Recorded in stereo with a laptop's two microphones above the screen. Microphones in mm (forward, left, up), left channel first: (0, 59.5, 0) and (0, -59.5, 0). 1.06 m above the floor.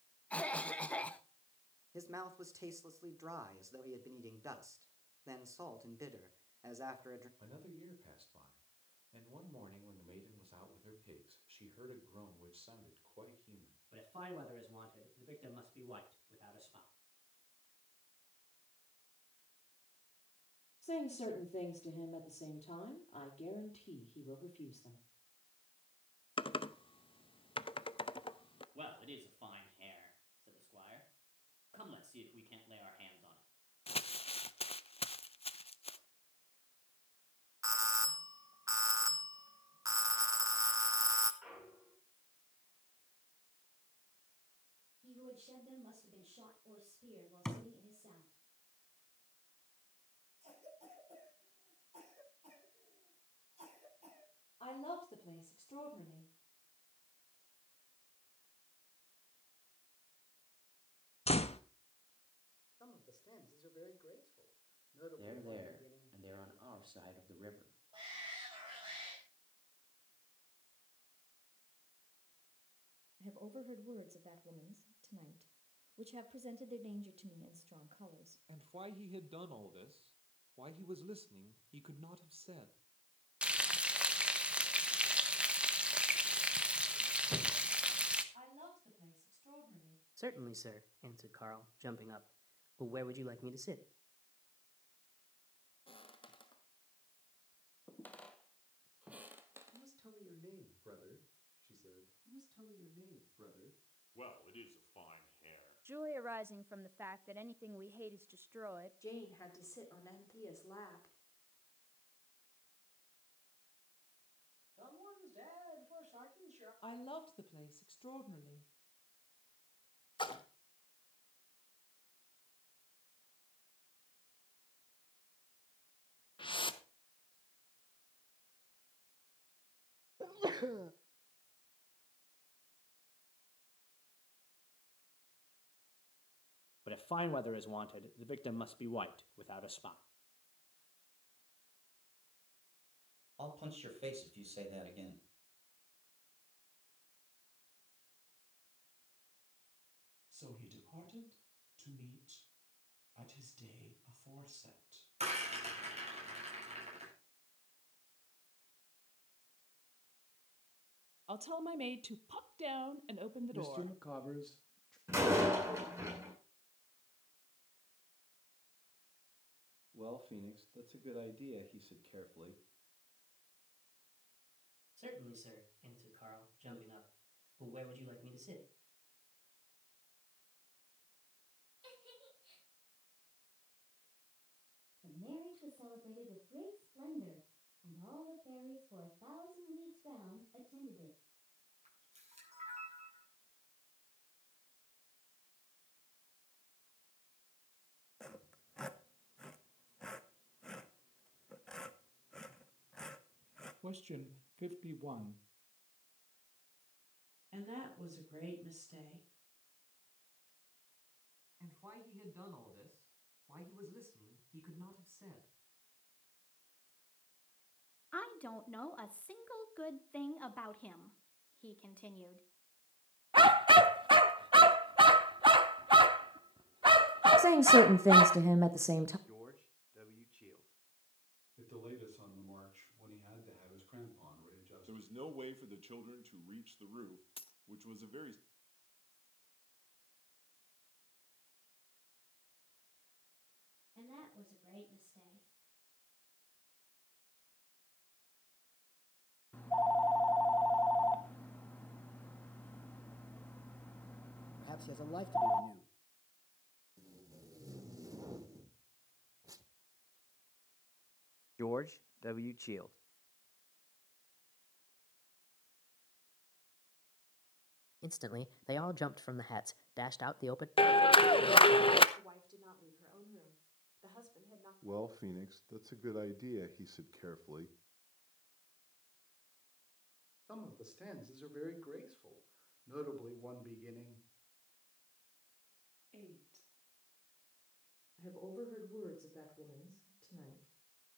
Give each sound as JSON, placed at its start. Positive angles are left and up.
{"t": 0.3, "sound": "a cough", "side_deg": 10, "distance_m": 0.9}
{"t": 1.9, "sound": "a man speaking", "side_deg": -25, "distance_m": 2.5}
{"t": 7.4, "sound": "a man speaking", "side_deg": -55, "distance_m": 4.5}
{"t": 13.9, "sound": "a man speaking", "side_deg": -60, "distance_m": 9.0}
{"t": 20.8, "sound": "a woman speaking", "side_deg": 75, "distance_m": 3.0}
{"t": 26.4, "sound": "typing on a keyboard", "side_deg": 50, "distance_m": 0.6}
{"t": 28.8, "sound": "a man speaking", "side_deg": -75, "distance_m": 2.5}
{"t": 33.9, "sound": "crumpling", "side_deg": 60, "distance_m": 0.6}
{"t": 37.6, "sound": "a doorbell", "side_deg": -25, "distance_m": 0.9}
{"t": 41.4, "sound": "a clunk", "side_deg": -10, "distance_m": 4.5}
{"t": 45.0, "sound": "a woman speaking", "side_deg": -60, "distance_m": 6.5}
{"t": 47.5, "sound": "a thud", "side_deg": 0, "distance_m": 4.5}
{"t": 50.4, "sound": "a cough", "side_deg": -65, "distance_m": 9.5}
{"t": 54.6, "sound": "a woman speaking", "side_deg": 55, "distance_m": 3.0}
{"t": 61.3, "sound": "a door slam", "side_deg": 60, "distance_m": 0.8}
{"t": 62.8, "sound": "a man speaking", "side_deg": 35, "distance_m": 3.0}
{"t": 65.2, "sound": "a man speaking", "side_deg": -40, "distance_m": 2.5}
{"t": 67.9, "sound": "a shout", "side_deg": -45, "distance_m": 5.5}
{"t": 73.2, "sound": "a woman speaking", "side_deg": -65, "distance_m": 1.8}
{"t": 78.5, "sound": "a man speaking", "side_deg": -55, "distance_m": 1.3}
{"t": 83.4, "sound": "frying", "side_deg": -10, "distance_m": 1.0}
{"t": 88.3, "sound": "a woman speaking", "side_deg": -85, "distance_m": 7.0}
{"t": 90.2, "sound": "a man speaking", "side_deg": -25, "distance_m": 1.3}
{"t": 95.9, "sound": "footsteps", "side_deg": 50, "distance_m": 2.0}
{"t": 99.7, "sound": "a man speaking", "side_deg": -30, "distance_m": 5.0}
{"t": 102.2, "sound": "a man speaking", "side_deg": -35, "distance_m": 8.0}
{"t": 104.2, "sound": "a man speaking", "side_deg": 60, "distance_m": 2.5}
{"t": 105.8, "sound": "a woman speaking", "side_deg": -20, "distance_m": 0.6}
{"t": 109.0, "sound": "a woman speaking", "side_deg": 25, "distance_m": 3.0}
{"t": 114.8, "sound": "a man speaking", "side_deg": -80, "distance_m": 8.0}
{"t": 116.8, "sound": "a woman speaking", "side_deg": 50, "distance_m": 1.4}
{"t": 120.2, "sound": "a splash", "side_deg": 45, "distance_m": 1.1}
{"t": 126.4, "sound": "a whoosh", "side_deg": 45, "distance_m": 0.9}
{"t": 130.2, "sound": "a sneeze", "side_deg": -35, "distance_m": 0.6}
{"t": 136.9, "sound": "a man speaking", "side_deg": 55, "distance_m": 0.7}
{"t": 143.4, "sound": "a man speaking", "side_deg": -65, "distance_m": 5.0}
{"t": 150.3, "sound": "a woman speaking", "side_deg": -85, "distance_m": 5.5}
{"t": 155.2, "sound": "a rattle", "side_deg": -65, "distance_m": 8.0}
{"t": 161.3, "sound": "a woman speaking", "side_deg": -65, "distance_m": 1.0}
{"t": 163.5, "sound": "a man speaking", "side_deg": 5, "distance_m": 1.8}
{"t": 165.1, "sound": "a door slam", "side_deg": -25, "distance_m": 9.0}
{"t": 169.9, "sound": "a man speaking", "side_deg": -55, "distance_m": 2.0}
{"t": 175.0, "sound": "a man speaking", "side_deg": -85, "distance_m": 6.5}
{"t": 181.8, "sound": "a giggle", "side_deg": -45, "distance_m": 7.0}
{"t": 185.0, "sound": "a woman speaking", "side_deg": -40, "distance_m": 4.5}
{"t": 191.8, "sound": "a camera shutter", "side_deg": -70, "distance_m": 8.5}
{"t": 198.2, "sound": "sawing", "side_deg": 5, "distance_m": 1.4}
{"t": 203.8, "sound": "a man speaking", "side_deg": -70, "distance_m": 1.6}
{"t": 207.5, "sound": "a woman speaking", "side_deg": -80, "distance_m": 7.0}
{"t": 211.6, "sound": "a man speaking", "side_deg": -20, "distance_m": 8.5}
{"t": 218.1, "sound": "a woman speaking", "side_deg": 10, "distance_m": 2.0}
{"t": 223.3, "sound": "a dog barking", "side_deg": -45, "distance_m": 0.7}
{"t": 227.4, "sound": "a woman speaking", "side_deg": -25, "distance_m": 1.2}
{"t": 229.3, "sound": "a man speaking", "side_deg": -10, "distance_m": 3.0}
{"t": 231.6, "sound": "a man speaking", "side_deg": -75, "distance_m": 6.5}
{"t": 234.9, "sound": "a man speaking", "side_deg": -60, "distance_m": 1.9}
{"t": 237.4, "sound": "a dropped coin", "side_deg": 50, "distance_m": 0.6}
{"t": 243.9, "sound": "a woman speaking", "side_deg": -50, "distance_m": 8.0}
{"t": 249.5, "sound": "a phone ringing", "side_deg": 15, "distance_m": 0.7}
{"t": 254.6, "sound": "a man speaking", "side_deg": 40, "distance_m": 1.0}
{"t": 257.0, "sound": "tape being pulled", "side_deg": -30, "distance_m": 1.0}
{"t": 261.6, "sound": "a man speaking", "side_deg": 25, "distance_m": 0.5}
{"t": 268.0, "sound": "a man speaking", "side_deg": 35, "distance_m": 0.5}
{"t": 270.8, "sound": "a clap", "side_deg": 50, "distance_m": 0.8}
{"t": 272.2, "sound": "a woman speaking", "side_deg": -40, "distance_m": 4.0}
{"t": 274.8, "sound": "a man speaking", "side_deg": -30, "distance_m": 0.8}
{"t": 280.5, "sound": "a man speaking", "side_deg": -10, "distance_m": 2.5}
{"t": 286.1, "sound": "a woman speaking", "side_deg": -70, "distance_m": 3.0}
{"t": 288.2, "sound": "a woman speaking", "side_deg": 10, "distance_m": 2.5}